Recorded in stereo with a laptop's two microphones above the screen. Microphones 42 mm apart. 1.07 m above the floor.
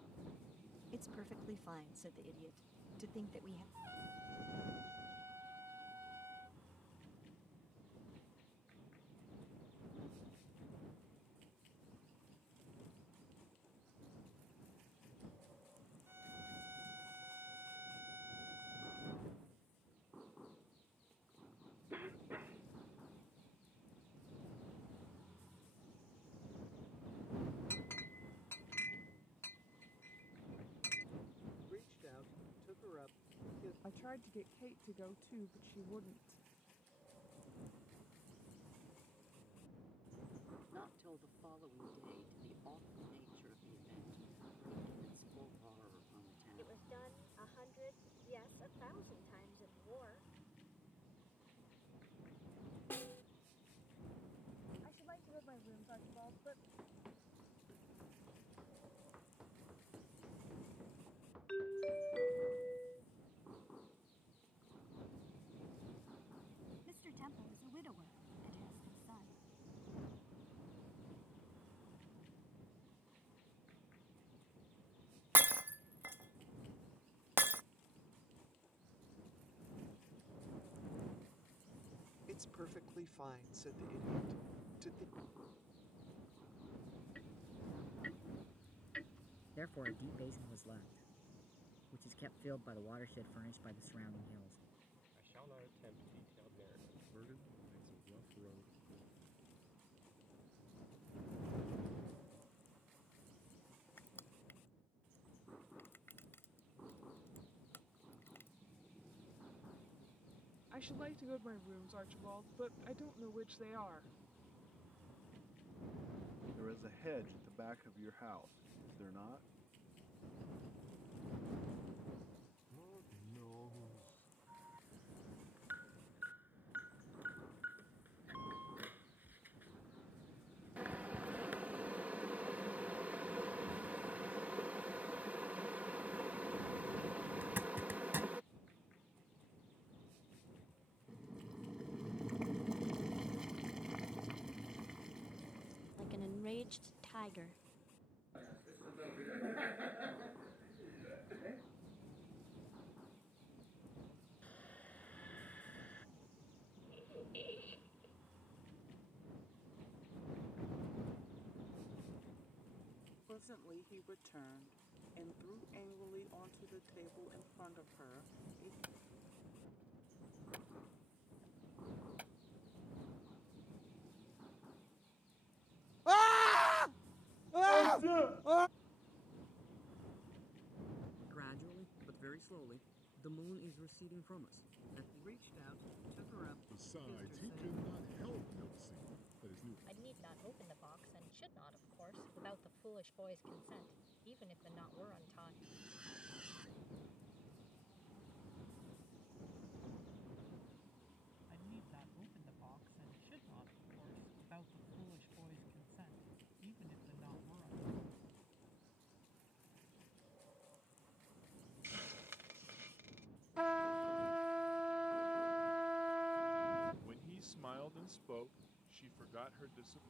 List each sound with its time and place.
0.9 s a woman speaking: 10° right (ahead or behind)
3.7 s a trumpet: 85° right
16.1 s a violin: 65° right (ahead or behind)
21.9 s a cough: 55° right (ahead or behind)
27.7 s a clink: 75° left (ahead or behind)
31.6 s a man speaking: 20° left (ahead or behind)
33.8 s a woman speaking: 60° left (ahead or behind)
40.7 s a woman speaking: 40° right (ahead or behind)
46.6 s a woman speaking: 40° left (ahead or behind)
52.9 s a snare drum: 50° left (ahead or behind)
54.8 s a woman speaking: 80° left
56.8 s running footsteps: 15° right (ahead or behind); by 62.5 s 25° right (ahead or behind)
61.5 s a doorbell: 20° left (ahead or behind)
66.9 s a woman speaking: 45° right (ahead or behind)
75.3 s breaking glass: 55° right (ahead or behind)
82.3 s a woman speaking: 15° right (ahead or behind)
85.2 s a thud: 35° left (ahead or behind)
87.2 s ticking: 25° left (ahead or behind)
89.6 s a man speaking: 60° left (ahead or behind)
95.2 s a man speaking: 45° right (ahead or behind)
97.1 s a man speaking: 30° right (ahead or behind)
104.0 s crushing: 60° left (ahead or behind)
110.7 s a woman speaking: 30° right (ahead or behind)
116.5 s a man speaking: 75° right (ahead or behind)
122.7 s a man speaking: 50° left (ahead or behind)
124.5 s an alarm: 45° right (ahead or behind)
130.8 s boiling: 35° right (ahead or behind)
137.4 s a zipper: 55° right (ahead or behind)
141.1 s boiling: 15° right (ahead or behind)
146.0 s a woman speaking: 20° left (ahead or behind)
148.3 s laughter: 40° right (ahead or behind)
154.4 s a shout: 35° left (ahead or behind)
156.9 s a squeak: 45° left (ahead or behind)
163.3 s a woman speaking: 75° left (ahead or behind)
168.8 s hammering: 35° right (ahead or behind)
176.1 s a scream: 5° left (ahead or behind)
177.7 s a scream: 65° left (ahead or behind)
181.3 s a man speaking: 75° left (ahead or behind)
185.1 s a man speaking: 45° left (ahead or behind)
186.7 s a man speaking: centre (ahead or behind)
189.9 s a woman speaking: 25° left (ahead or behind)
195.6 s a zipper: 20° right (ahead or behind)
201.5 s a woman speaking: 40° right (ahead or behind)
211.8 s a hiss: 65° right (ahead or behind)
213.6 s a trumpet: 25° right (ahead or behind)
217.0 s a man speaking: 25° right (ahead or behind)